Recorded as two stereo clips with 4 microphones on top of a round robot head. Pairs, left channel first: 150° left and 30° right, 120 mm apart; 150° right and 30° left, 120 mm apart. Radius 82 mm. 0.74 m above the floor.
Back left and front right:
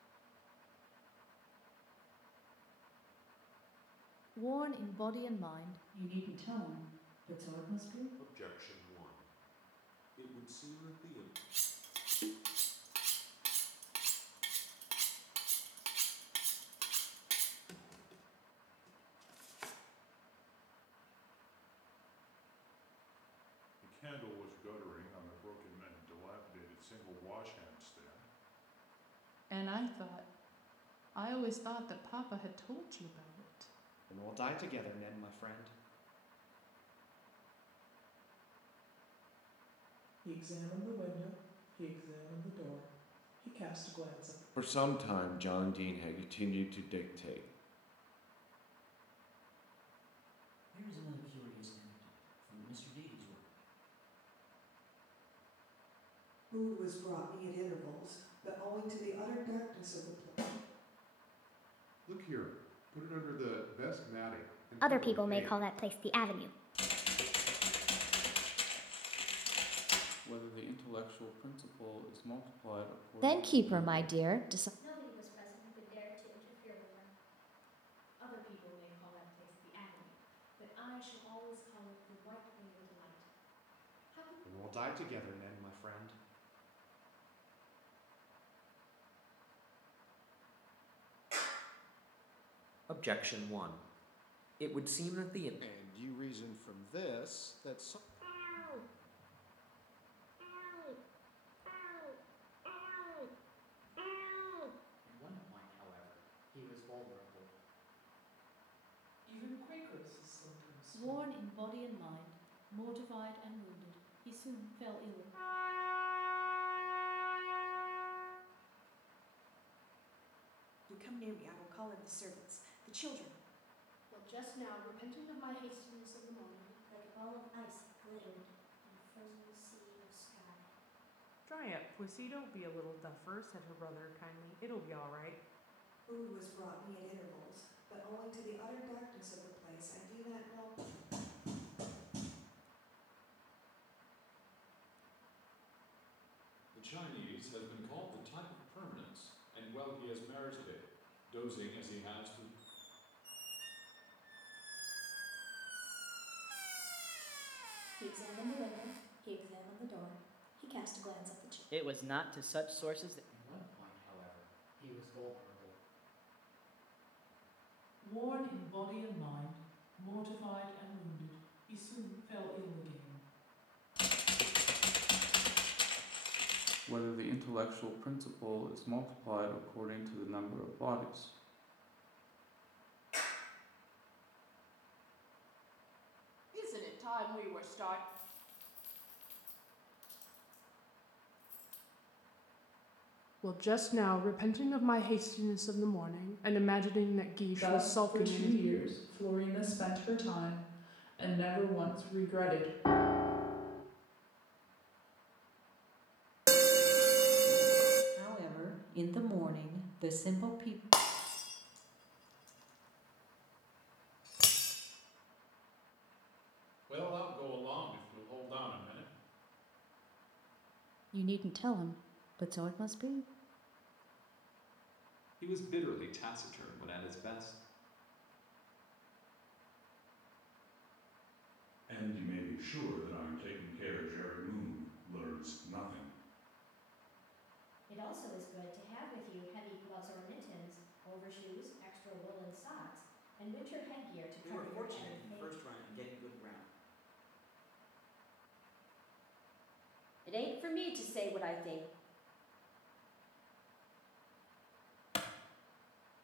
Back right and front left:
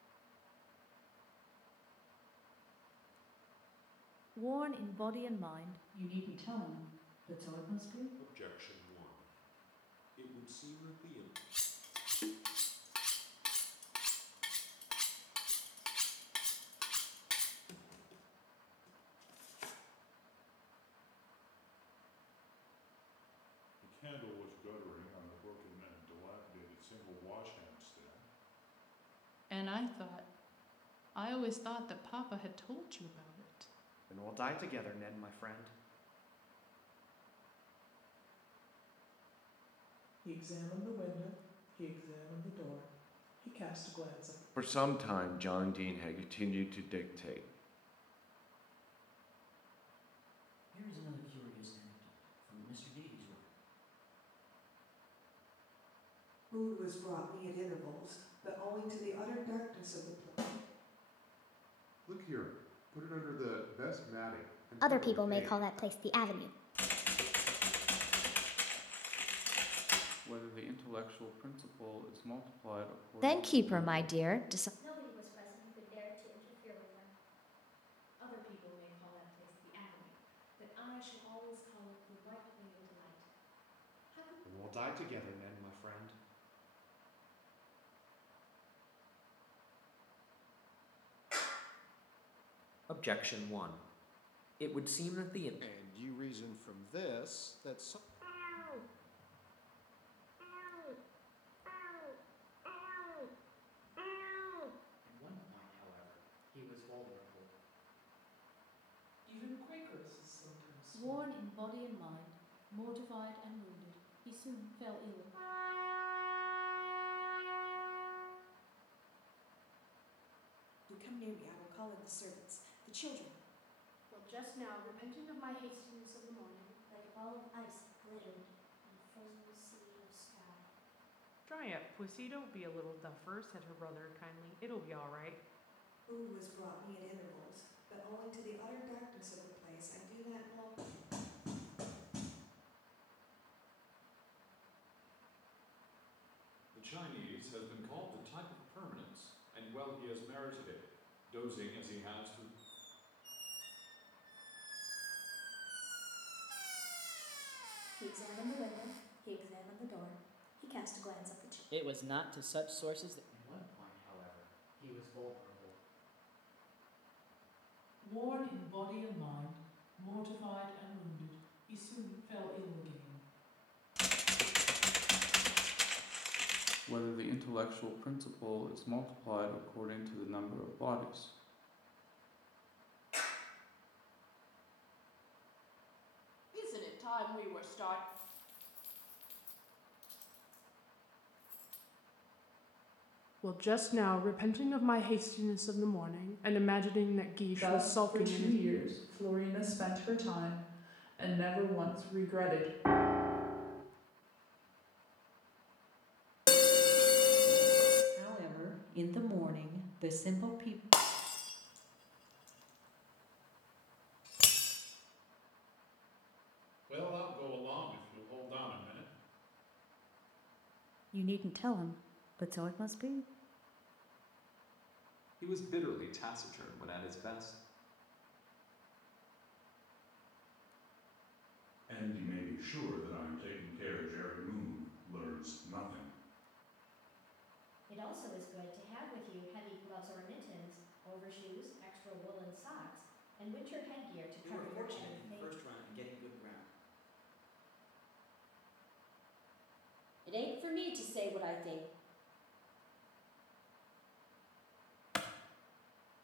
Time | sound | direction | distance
4.4 | a woman speaking | 100° left | 0.6 m
5.9 | a woman speaking | 50° right | 5 m
8.2 | a man speaking | 145° right | 1.7 m
11.3 | cutlery clinking | 65° right | 0.6 m
17.7 | a drawer | 120° right | 1.0 m
23.8 | a man speaking | 120° right | 1.3 m
29.5 | a woman speaking | 50° right | 0.9 m
34.1 | a man speaking | 135° left | 1.1 m
40.2 | a woman speaking | 70° right | 1.7 m
44.6 | a man speaking | 130° left | 1.0 m
50.7 | a man speaking | 75° right | 3.5 m
56.5 | a woman speaking | 45° right | 6.5 m
60.4 | a snare drum | 150° left | 2.5 m
62.1 | a man speaking | 35° right | 1.5 m
64.8 | a woman speaking | 145° right | 0.5 m
66.8 | typing on a keyboard | 140° left | 1.0 m
70.2 | a man speaking | 110° left | 1.1 m
73.2 | a woman speaking | 55° right | 0.5 m
74.8 | a woman speaking | 140° left | 3.5 m
78.2 | a woman speaking | straight behind | 4.5 m
84.5 | a man speaking | 5° left | 1.7 m
91.3 | a clap | 65° right | 4 m
92.9 | a man speaking | 90° right | 1.0 m
95.6 | a man speaking | straight behind | 0.7 m
98.1 | a cat meowing | 35° right | 0.5 m
105.0 | a man speaking | 25° left | 2 m
109.3 | a woman speaking | 10° right | 4.5 m
110.9 | a woman speaking | 15° right | 1.5 m
115.3 | a trumpet | 70° left | 1.6 m
120.9 | a woman speaking | 115° right | 1.7 m
124.1 | a woman speaking | 105° left | 2.5 m
126.9 | a woman speaking | 30° right | 5 m
131.5 | a woman speaking | 145° left | 1.0 m
136.1 | a woman speaking | 160° right | 4 m
140.8 | knocking | 55° right | 6 m
146.7 | a man speaking | 105° left | 2.5 m
152.6 | a squeak | 30° left | 0.6 m
158.0 | a woman speaking | 80° right | 2 m
161.7 | a man speaking | 45° left | 0.7 m
163.3 | a man speaking | 35° right | 6.5 m
168.0 | a woman speaking | 175° left | 4.5 m
174.0 | typing on a keyboard | 115° left | 0.8 m
176.9 | a man speaking | 95° right | 1.1 m
183.1 | a clap | 175° left | 3.5 m
186.5 | a woman speaking | 95° right | 1.6 m
188.1 | keys jangling | 175° left | 1.8 m
193.4 | a woman speaking | 170° left | 0.7 m
197.5 | a woman speaking | 100° left | 3.5 m
202.8 | a piano | 100° left | 0.6 m
206.5 | an alarm | 95° right | 0.6 m
208.1 | a woman speaking | 10° left | 1.1 m
210.9 | breaking glass | 170° right | 0.5 m
216.9 | a man speaking | 15° left | 2.5 m
221.1 | a woman speaking | 30° right | 0.5 m
225.4 | a man speaking | 150° left | 1.8 m
231.9 | a man speaking | 30° right | 4.5 m
237.9 | a woman speaking | 105° left | 3 m
244.4 | a man speaking | 145° right | 3 m
250.3 | a woman speaking | 70° left | 2 m
255.2 | a clap | 130° left | 1.0 m